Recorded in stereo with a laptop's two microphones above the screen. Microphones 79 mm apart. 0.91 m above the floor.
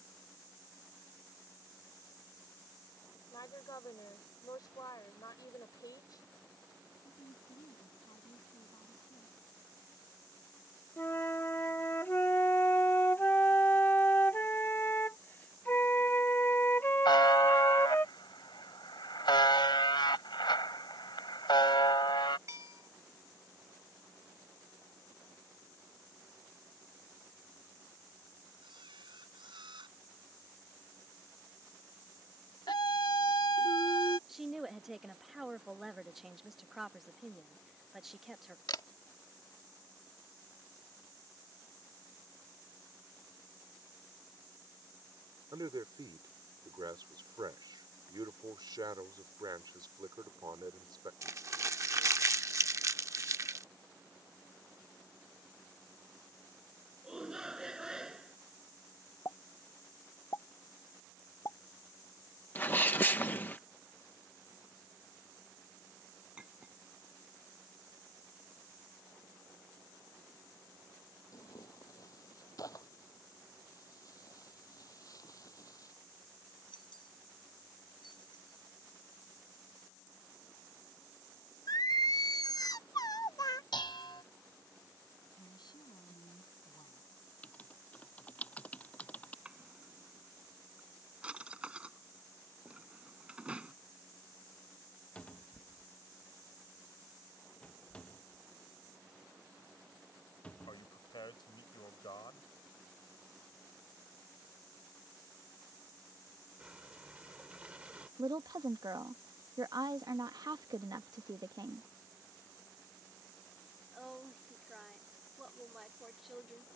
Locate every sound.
3.3 s a woman speaking: 55° left (ahead or behind)
7.0 s a woman speaking: 60° left (ahead or behind)
11.0 s a flute: 25° left (ahead or behind)
17.1 s a buzzer: 75° left (ahead or behind)
22.5 s a bell: 40° right (ahead or behind)
28.6 s a camera shutter: 80° right
32.7 s a scream: 75° left (ahead or behind)
34.3 s a woman speaking: 5° right (ahead or behind)
38.7 s a camera shutter: 65° left (ahead or behind)
45.5 s a man speaking: 65° right (ahead or behind)
51.2 s crumpling: 40° right (ahead or behind)
57.0 s a shout: 10° right (ahead or behind)
59.2 s a pop: 40° left (ahead or behind)
62.5 s a sneeze: 25° left (ahead or behind)
66.4 s a clink: 15° right (ahead or behind)
71.3 s tearing paper: 50° left (ahead or behind)
76.7 s keys jangling: 85° left
81.7 s singing: 55° left (ahead or behind)
83.7 s dishes clattering: 75° left (ahead or behind)
85.4 s a woman speaking: 70° left (ahead or behind)
87.4 s writing: 20° left (ahead or behind)
89.5 s a drawer: 15° right (ahead or behind)
95.2 s a cupboard door: 15° left (ahead or behind)
100.7 s a man speaking: 80° left
106.6 s breathing: 15° right (ahead or behind)
108.2 s a woman speaking: 60° right (ahead or behind)
113.9 s a woman speaking: centre (ahead or behind)